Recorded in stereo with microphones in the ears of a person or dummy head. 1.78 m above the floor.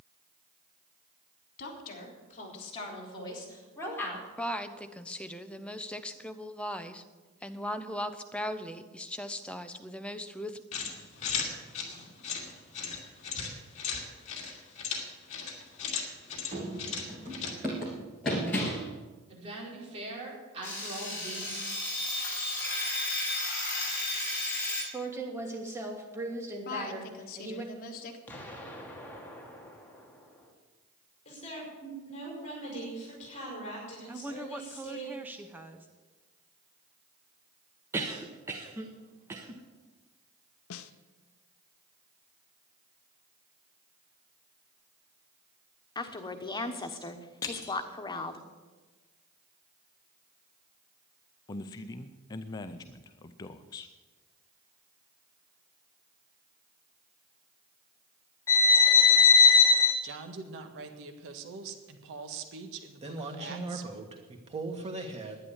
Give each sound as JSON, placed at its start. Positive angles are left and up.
{"t": 1.6, "sound": "a woman speaking", "side_deg": 55, "distance_m": 3.5}
{"t": 4.4, "sound": "a woman speaking", "side_deg": 5, "distance_m": 0.8}
{"t": 10.7, "sound": "a squeak", "side_deg": 35, "distance_m": 2.5}
{"t": 16.5, "sound": "running footsteps", "side_deg": -25, "distance_m": 1.9}
{"t": 19.3, "sound": "a woman speaking", "side_deg": -35, "distance_m": 5.0}
{"t": 20.6, "sound": "an alarm clock", "side_deg": 10, "distance_m": 6.0}
{"t": 24.9, "sound": "a woman speaking", "side_deg": -15, "distance_m": 2.5}
{"t": 26.6, "sound": "a woman speaking", "side_deg": 50, "distance_m": 1.8}
{"t": 28.3, "sound": "an explosion", "side_deg": 10, "distance_m": 1.5}
{"t": 31.2, "sound": "a woman speaking", "side_deg": 40, "distance_m": 5.0}
{"t": 34.1, "sound": "a woman speaking", "side_deg": -10, "distance_m": 0.8}
{"t": 37.9, "sound": "a cough", "side_deg": -15, "distance_m": 0.9}
{"t": 40.7, "sound": "a snare drum", "side_deg": 80, "distance_m": 0.7}
{"t": 46.0, "sound": "a woman speaking", "side_deg": 25, "distance_m": 1.1}
{"t": 47.4, "sound": "crushing", "side_deg": 20, "distance_m": 1.4}
{"t": 51.5, "sound": "a man speaking", "side_deg": 25, "distance_m": 0.6}
{"t": 58.5, "sound": "a violin", "side_deg": 20, "distance_m": 0.8}
{"t": 60.0, "sound": "a woman speaking", "side_deg": -70, "distance_m": 1.7}
{"t": 63.0, "sound": "a man speaking", "side_deg": -30, "distance_m": 1.8}